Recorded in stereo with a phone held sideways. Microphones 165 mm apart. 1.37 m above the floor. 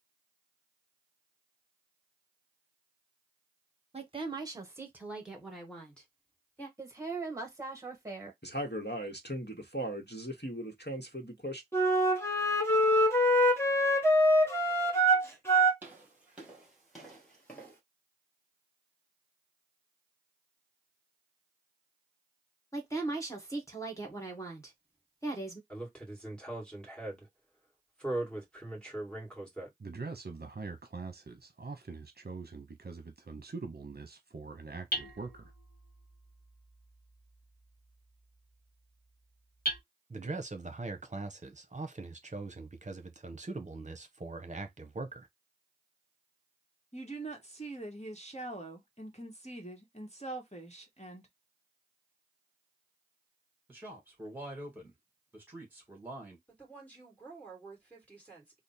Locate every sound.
3.9 s a woman speaking: 40° right (ahead or behind), 0.9 m; by 6.7 s 10° left (ahead or behind), 2.0 m
6.8 s a woman speaking: 20° right (ahead or behind), 1.3 m
8.4 s a man speaking: 85° left, 0.9 m
11.7 s a flute: 15° left (ahead or behind), 1.1 m
15.8 s footsteps: 10° right (ahead or behind), 2 m; by 17.8 s 15° left (ahead or behind), 1.5 m
22.7 s a woman speaking: 20° left (ahead or behind), 1.5 m
25.7 s a man speaking: 5° left (ahead or behind), 1.8 m
29.8 s a man speaking: 70° right (ahead or behind), 0.6 m
34.9 s hammering: 60° left (ahead or behind), 1.0 m
40.1 s a man speaking: 45° right (ahead or behind), 0.8 m
46.9 s a woman speaking: 40° left (ahead or behind), 1.0 m
53.7 s a man speaking: 10° right (ahead or behind), 1.4 m
56.5 s a woman speaking: 10° left (ahead or behind), 1.9 m